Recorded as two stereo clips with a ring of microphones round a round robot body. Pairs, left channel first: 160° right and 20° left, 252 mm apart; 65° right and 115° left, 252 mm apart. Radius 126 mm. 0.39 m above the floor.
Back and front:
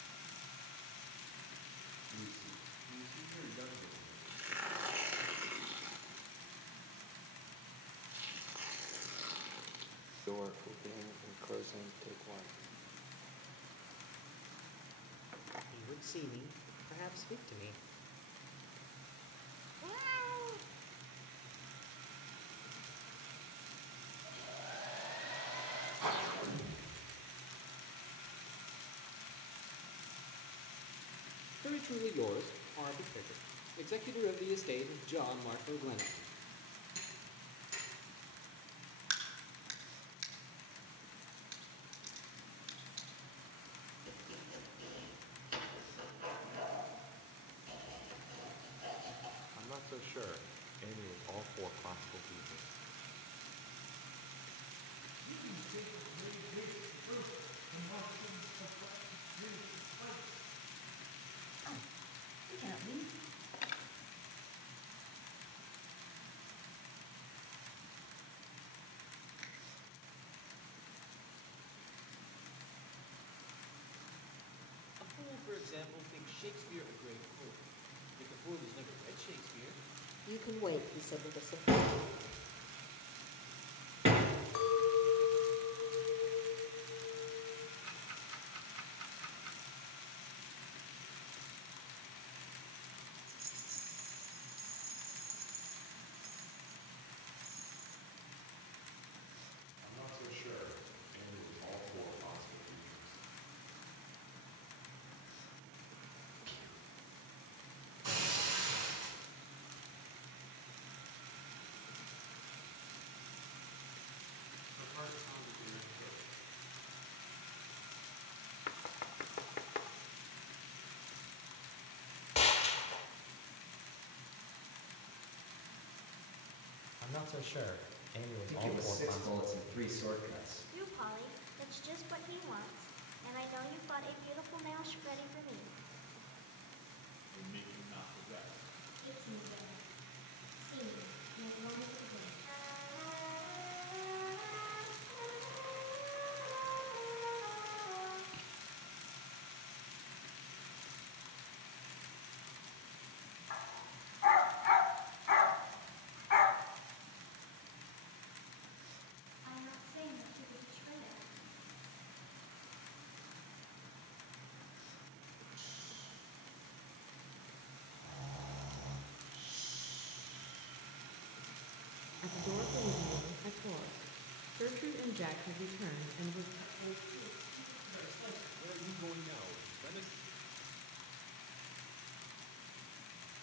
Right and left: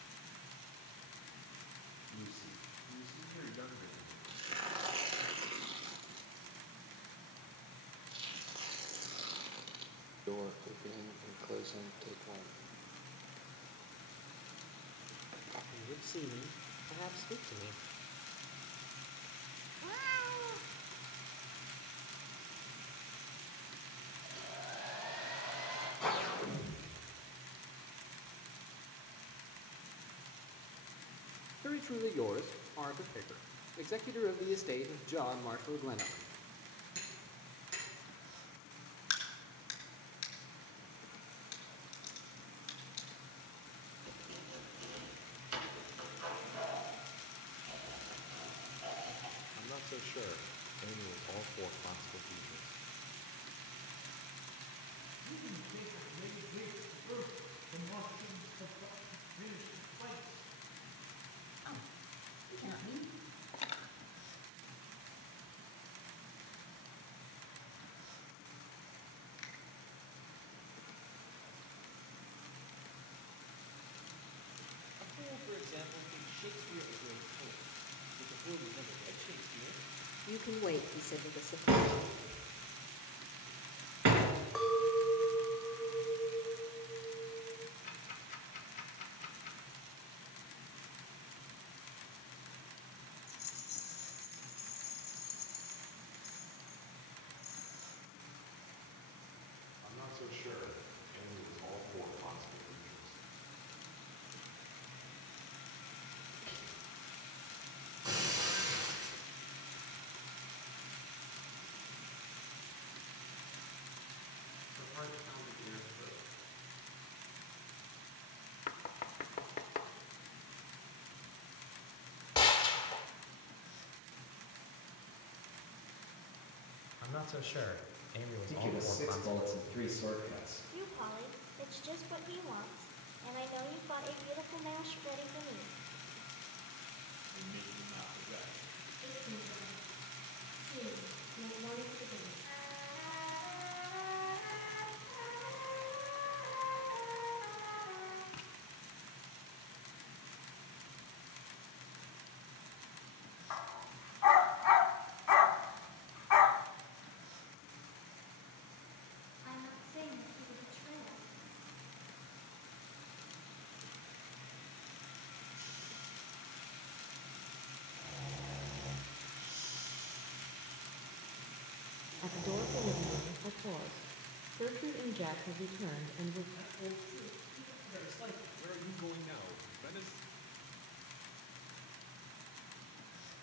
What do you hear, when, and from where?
2.1 s a man speaking: 30° right, 1.6 m
4.2 s tearing paper: 90° left, 1.3 m
10.3 s a microwave: 90° left, 0.6 m
15.7 s a man speaking: 125° right, 0.9 m
19.8 s a cat meowing: 90° left, 0.6 m
24.2 s a hair dryer: 70° left, 9.5 m
26.0 s a whoosh: 20° left, 3.5 m
31.6 s a man speaking: 135° right, 0.9 m
36.0 s hammering: 60° left, 7 m
39.1 s a crack: 25° right, 2.5 m
44.1 s chopping: 85° left, 3.5 m
49.6 s a man speaking: 55° right, 0.8 m
55.2 s a man speaking: 65° left, 4.5 m
61.6 s a woman speaking: 70° right, 1.7 m
63.5 s cutlery clinking: 120° right, 0.7 m
69.4 s a finger snap: 25° right, 2 m
75.0 s a man speaking: 105° left, 1.5 m
80.3 s a woman speaking: 95° right, 1.0 m
81.7 s a door slam: 90° left, 3.5 m
84.5 s a clink: 160° right, 0.9 m
87.8 s ticking: 5° right, 2 m
93.3 s a rattle: 15° right, 1.2 m
99.8 s a man speaking: 75° left, 9.5 m
106.5 s whispering: 15° left, 1.7 m
108.0 s breaking glass: 35° left, 2.5 m
114.8 s a man speaking: 25° left, 5 m
118.7 s knocking: 115° right, 0.7 m
122.3 s a gunshot: 120° right, 1.1 m
127.0 s a man speaking: 95° right, 1.2 m
128.5 s a man speaking: 15° left, 7.5 m
130.7 s a woman speaking: 55° left, 1.5 m
137.3 s a man speaking: 80° left, 7 m
139.0 s a woman speaking: 40° left, 7 m
142.4 s a trumpet: 65° right, 2 m
148.3 s writing: 40° right, 1.8 m
153.5 s a dog barking: 100° right, 0.7 m
159.4 s a woman speaking: 20° left, 7.5 m
165.6 s snoring: 30° left, 2 m
172.2 s a woman speaking: 50° left, 1.1 m
176.5 s a man speaking: 25° left, 9 m
178.6 s a man speaking: 30° right, 1.4 m